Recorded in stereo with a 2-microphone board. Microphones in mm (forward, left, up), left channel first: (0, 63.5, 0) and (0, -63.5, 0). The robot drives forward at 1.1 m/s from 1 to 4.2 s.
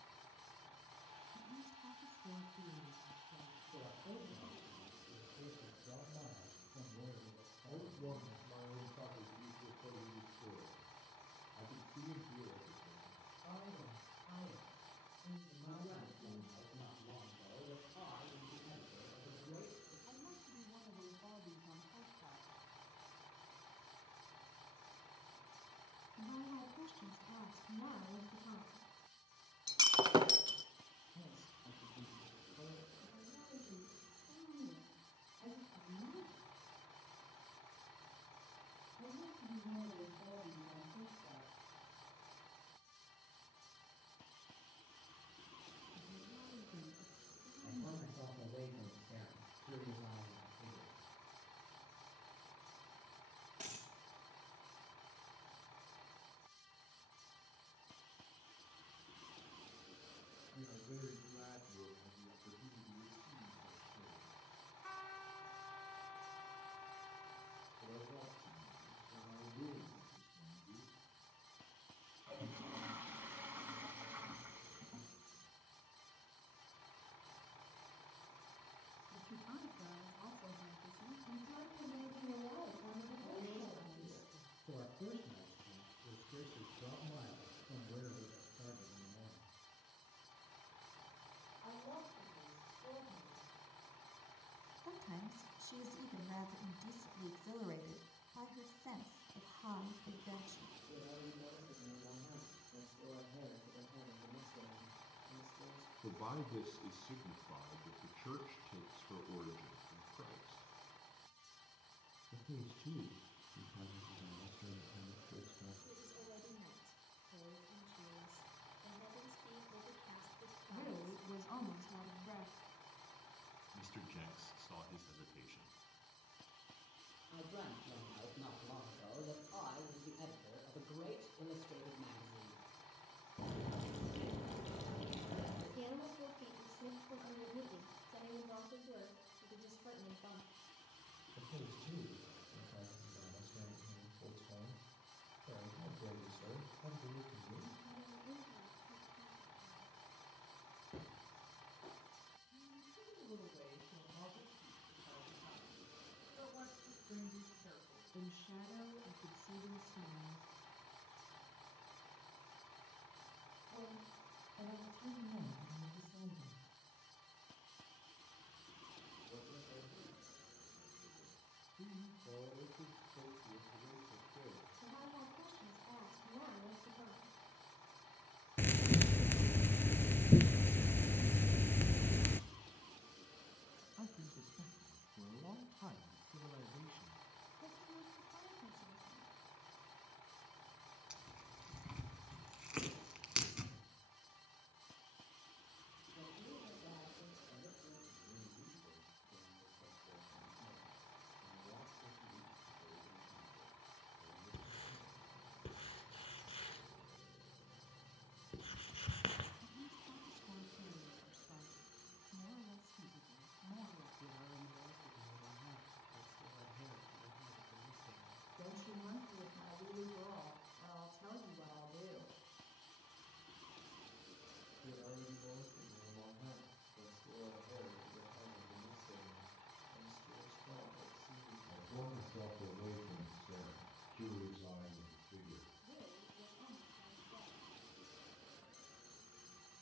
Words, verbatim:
At least half a score of theaters have closed. So our open house is basically twelve miles from where we live. Route one is my own cottage used to a convenience store. I can see and hear everything. Silence, silence. My last one out not long ago that I was the editor of a great... I must be one of those Barbies on postcards. If I have questions to ask, now is the time. Yes, I could be but if I wanted to explain it, I just have no. I want to be one of those Barbies on postcards. I flung myself away from the camera, curious eyes on my fingers. We are very glad you have had the opportunity to see such things. But our thoughts to you and our will to disappoint you. The Teutonica also has issues. Teutonica may be a wild one of the postcards. So our first night's camp was scarcely twelve miles from where we got started in the morning. I love the place extraordinary. Sometimes she is even rather indecently exhilarated by her sense of high adventure. It already knows the ground by now. Let's go ahead to the head of the Mistgard. For by this is signified that the church takes her origin from Christ. The phase two, because this is our last journey upon this great star. It is already night, cold and cheerless. The heavens being overcast with clouds. Will was almost out of breath. Mister Jenks saw his hesitation. I dreamt one night not long ago that I was the editor of a great illustrated magazine. The animal's four feet was snipped from under it neatly, sending them broncos to earth with a disheartening bump. The phase two, because this is our last journey upon Colt's Horn. Pray, I beg you, sir, have a word to me. That is an insolence to the concept. Took it a little way to a marble seat beside the couch, but watched the strangers carefully. In shadow, I could see them smile. When, and at a tiny moment I was beside them. What must I do? See, all orchids spoke yesterday so fair. If I have questions to ask, now is the time. I've been suspecting for a long time that civilization. Let's move to fireplace listening. When any of us asses ever feel very useful, Daniel stepped forth from his smoker and walked as he reached the golden candle. At least half a score of theories were started. More or less feasible, more or less. It already knows the game by now. Let's go ahead to the head of the Mistgard. Don't you monkey with my Lulu girl, or I'll tell you what I'll do. It already knows the game by now. Let's go ahead to the head of the Mistgard. I stretched out what seemed. I flung myself away from the staring, curious eyes on the figure. Will was almost out of breath.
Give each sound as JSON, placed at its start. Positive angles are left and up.
{"t": 1.3, "sound": "a woman speaking", "side_deg": -25, "distance_m": 1.4}
{"t": 3.7, "sound": "a man speaking", "side_deg": -45, "distance_m": 3.5}
{"t": 7.7, "sound": "a man speaking", "side_deg": 10, "distance_m": 3.5}
{"t": 13.4, "sound": "a man speaking", "side_deg": 50, "distance_m": 6.5}
{"t": 15.6, "sound": "a man speaking", "side_deg": 20, "distance_m": 3.5}
{"t": 20.1, "sound": "a woman speaking", "side_deg": -5, "distance_m": 1.4}
{"t": 26.2, "sound": "a woman speaking", "side_deg": 50, "distance_m": 2.0}
{"t": 29.7, "sound": "breaking glass", "side_deg": -35, "distance_m": 0.6}
{"t": 31.1, "sound": "a man speaking", "side_deg": 30, "distance_m": 1.5}
{"t": 33.0, "sound": "a woman speaking", "side_deg": 10, "distance_m": 10.0}
{"t": 39.0, "sound": "a woman speaking", "side_deg": -40, "distance_m": 4.5}
{"t": 46.0, "sound": "a woman speaking", "side_deg": -45, "distance_m": 1.7}
{"t": 47.6, "sound": "a man speaking", "side_deg": 15, "distance_m": 7.5}
{"t": 53.6, "sound": "a dropped coin", "side_deg": -70, "distance_m": 3.5}
{"t": 60.5, "sound": "a man speaking", "side_deg": 10, "distance_m": 9.5}
{"t": 64.8, "sound": "a trumpet", "side_deg": 5, "distance_m": 1.9}
{"t": 67.8, "sound": "a man speaking", "side_deg": 0, "distance_m": 8.5}
{"t": 72.3, "sound": "a toilet flushing", "side_deg": -15, "distance_m": 0.8}
{"t": 79.1, "sound": "a woman speaking", "side_deg": -10, "distance_m": 2.0}
{"t": 81.3, "sound": "a woman speaking", "side_deg": 25, "distance_m": 7.0}
{"t": 83.2, "sound": "a woman speaking", "side_deg": 5, "distance_m": 4.5}
{"t": 84.6, "sound": "a man speaking", "side_deg": 15, "distance_m": 2.0}
{"t": 91.6, "sound": "a woman speaking", "side_deg": 45, "distance_m": 9.0}
{"t": 94.8, "sound": "a woman speaking", "side_deg": -25, "distance_m": 1.6}
{"t": 100.9, "sound": "a man speaking", "side_deg": -55, "distance_m": 6.0}
{"t": 106.0, "sound": "a man speaking", "side_deg": 5, "distance_m": 1.4}
{"t": 112.3, "sound": "a man speaking", "side_deg": -10, "distance_m": 1.5}
{"t": 115.8, "sound": "a woman speaking", "side_deg": -60, "distance_m": 2.0}
{"t": 120.7, "sound": "a woman speaking", "side_deg": 25, "distance_m": 1.2}
{"t": 123.7, "sound": "a man speaking", "side_deg": 0, "distance_m": 1.9}
{"t": 127.3, "sound": "a man speaking", "side_deg": 5, "distance_m": 4.0}
{"t": 133.4, "sound": "boiling", "side_deg": 65, "distance_m": 3.0}
{"t": 135.8, "sound": "a woman speaking", "side_deg": -60, "distance_m": 3.5}
{"t": 141.3, "sound": "a man speaking", "side_deg": -35, "distance_m": 7.5}
{"t": 147.8, "sound": "a woman speaking", "side_deg": -40, "distance_m": 2.0}
{"t": 150.9, "sound": "an explosion", "side_deg": 20, "distance_m": 8.0}
{"t": 152.5, "sound": "a woman speaking", "side_deg": 20, "distance_m": 10.0}
{"t": 158.1, "sound": "a woman speaking", "side_deg": 20, "distance_m": 2.0}
{"t": 163.7, "sound": "a woman speaking", "side_deg": -75, "distance_m": 4.5}
{"t": 169.3, "sound": "a man speaking", "side_deg": 30, "distance_m": 6.0}
{"t": 171.8, "sound": "a man speaking", "side_deg": 15, "distance_m": 2.5}
{"t": 174.8, "sound": "a woman speaking", "side_deg": -35, "distance_m": 4.5}
{"t": 178.6, "sound": "a thud", "side_deg": 15, "distance_m": 0.5}
{"t": 184.0, "sound": "a man speaking", "side_deg": -10, "distance_m": 1.1}
{"t": 187.6, "sound": "a woman speaking", "side_deg": 30, "distance_m": 1.1}
{"t": 191.1, "sound": "tearing paper", "side_deg": -5, "distance_m": 1.6}
{"t": 196.1, "sound": "a woman speaking", "side_deg": 35, "distance_m": 5.5}
{"t": 198.1, "sound": "a man speaking", "side_deg": 25, "distance_m": 7.5}
{"t": 204.5, "sound": "writing", "side_deg": 50, "distance_m": 1.3}
{"t": 209.6, "sound": "a woman speaking", "side_deg": 0, "distance_m": 1.4}
{"t": 214.2, "sound": "a man speaking", "side_deg": -5, "distance_m": 1.7}
{"t": 218.6, "sound": "a woman speaking", "side_deg": -25, "distance_m": 2.5}
{"t": 224.8, "sound": "a man speaking", "side_deg": 0, "distance_m": 7.0}
{"t": 231.7, "sound": "a man speaking", "side_deg": 55, "distance_m": 7.5}
{"t": 235.8, "sound": "a woman speaking", "side_deg": -45, "distance_m": 3.0}